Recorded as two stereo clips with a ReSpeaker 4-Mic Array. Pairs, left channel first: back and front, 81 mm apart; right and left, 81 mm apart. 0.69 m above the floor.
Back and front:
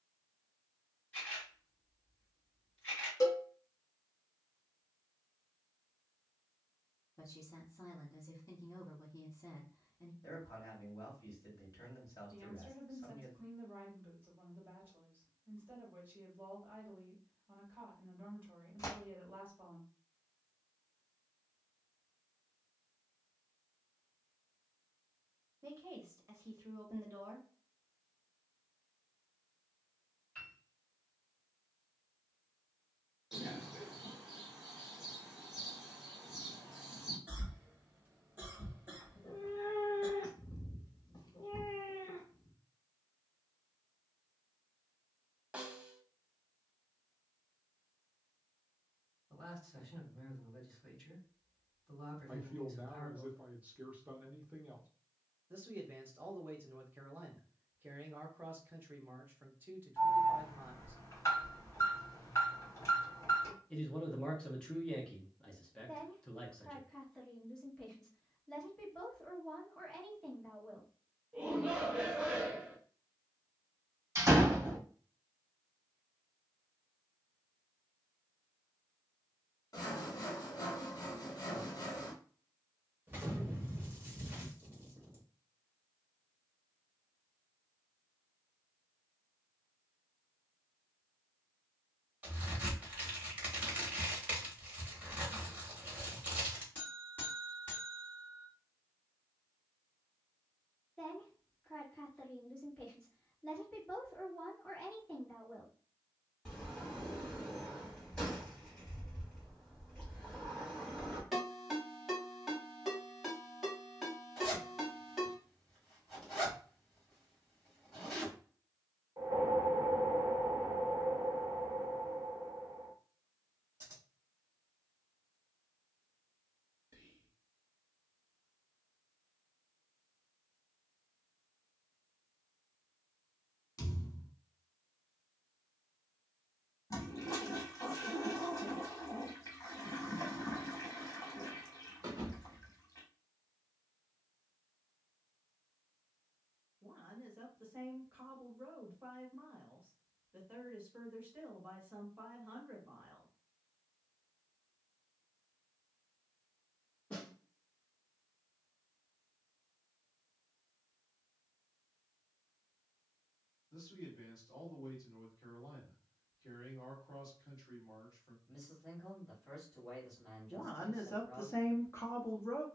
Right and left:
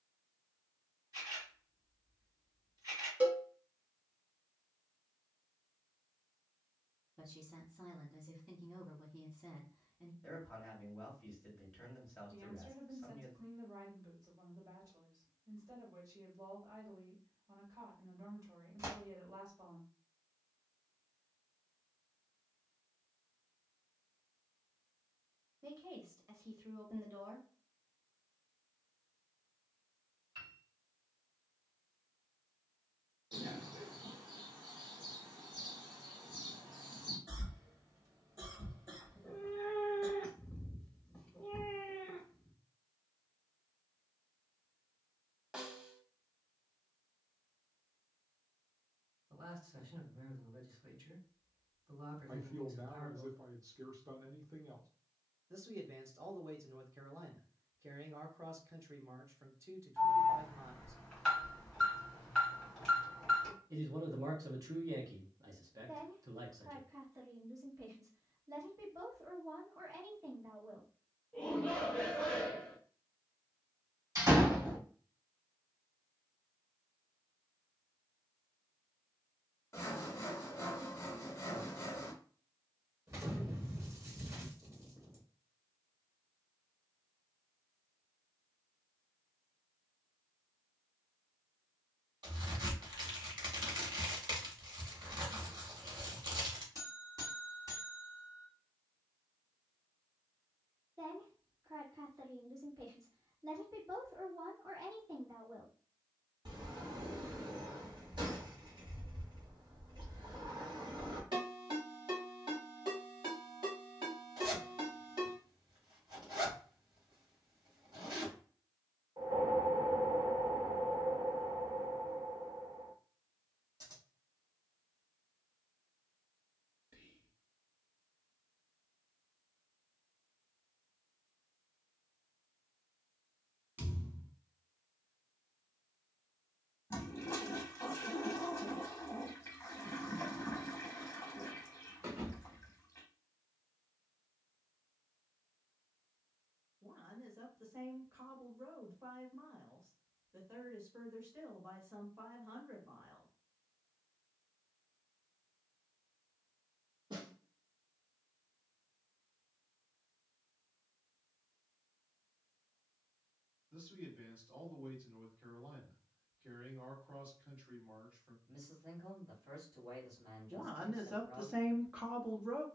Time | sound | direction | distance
1.1 | a camera shutter | 120° left | 1.8 m
3.2 | a cowbell | 155° left | 0.7 m
7.2 | a woman speaking | 170° left | 0.9 m
10.2 | a man speaking | straight behind | 1.3 m
12.3 | a woman speaking | 60° left | 1.3 m
18.8 | tearing paper | 140° left | 0.9 m
25.6 | a woman speaking | 45° left | 1.0 m
30.4 | a piano | 105° left | 1.6 m
33.3 | a bird | 85° left | 1.3 m
37.3 | a cough | 60° left | 1.5 m
39.1 | a cat meowing | 165° right | 0.7 m
45.5 | a snare drum | 35° left | 0.5 m
49.3 | a man speaking | 105° left | 1.7 m
52.3 | a man speaking | 65° left | 0.8 m
55.5 | a man speaking | 55° left | 0.7 m
60.0 | an alarm | 175° right | 1.8 m
63.7 | a man speaking | 105° left | 0.7 m
65.8 | a woman speaking | 100° left | 1.0 m
71.3 | a shout | 50° right | 0.8 m
74.2 | a door slam | 55° left | 1.3 m
79.7 | sawing | 145° right | 0.7 m
83.1 | an explosion | 50° left | 1.0 m
92.2 | a crack | 70° left | 0.9 m
96.8 | a buzzer | 120° left | 1.8 m
101.0 | a woman speaking | 110° left | 1.4 m
106.5 | a sliding door | 100° left | 1.3 m
111.3 | a ringtone | 90° left | 1.4 m
114.4 | a zipper | 95° left | 1.6 m
119.2 | a whoosh | 50° left | 0.8 m
123.8 | scissors | 55° left | 1.3 m
126.9 | whispering | 40° left | 1.6 m
133.8 | a thud | 150° left | 1.0 m
136.9 | a toilet flushing | 145° right | 0.8 m
142.0 | a thud | 35° left | 0.7 m
146.8 | a woman speaking | 55° left | 1.1 m
157.1 | a snare drum | 105° left | 0.9 m
163.7 | a man speaking | 160° left | 1.3 m
168.5 | a man speaking | 95° left | 1.7 m
170.5 | a woman speaking | 160° left | 0.7 m